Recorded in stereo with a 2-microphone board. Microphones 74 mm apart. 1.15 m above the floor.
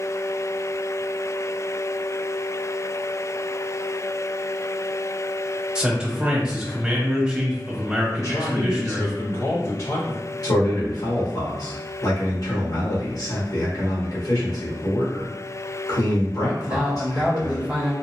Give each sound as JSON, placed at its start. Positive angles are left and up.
{"t": 5.8, "sound": "a man speaking", "side_deg": -10, "distance_m": 1.2}
{"t": 8.1, "sound": "a man speaking", "side_deg": 50, "distance_m": 1.8}
{"t": 10.4, "sound": "a man speaking", "side_deg": 60, "distance_m": 1.5}
{"t": 16.6, "sound": "a man speaking", "side_deg": -15, "distance_m": 0.8}